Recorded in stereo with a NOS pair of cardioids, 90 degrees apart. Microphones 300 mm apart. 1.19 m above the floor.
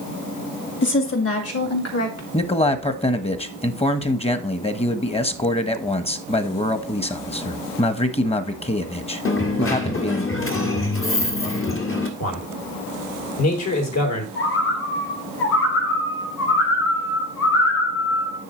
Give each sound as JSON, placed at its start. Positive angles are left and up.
{"t": 0.8, "sound": "a woman speaking", "azimuth_deg": 40, "distance_m": 1.9}
{"t": 2.3, "sound": "a man speaking", "azimuth_deg": 20, "distance_m": 1.3}
{"t": 9.2, "sound": "a dropped coin", "azimuth_deg": 45, "distance_m": 1.6}
{"t": 12.2, "sound": "a man speaking", "azimuth_deg": 65, "distance_m": 3.5}
{"t": 14.3, "sound": "a bird", "azimuth_deg": 45, "distance_m": 3.5}